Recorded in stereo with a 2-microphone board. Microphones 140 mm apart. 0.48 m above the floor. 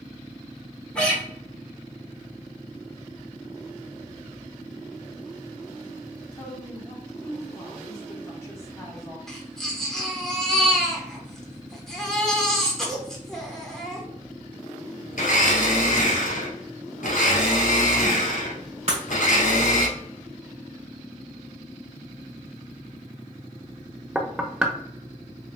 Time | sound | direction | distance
0.9 | a guitar | 10° left (ahead or behind) | 1.4 m
6.3 | a woman speaking | 20° left (ahead or behind) | 1.0 m
9.3 | a baby crying | 5° left (ahead or behind) | 1.0 m
15.1 | a blender | 70° left (ahead or behind) | 1.7 m
18.9 | breaking glass | 50° right (ahead or behind) | 1.1 m
24.1 | knocking | 5° right (ahead or behind) | 0.6 m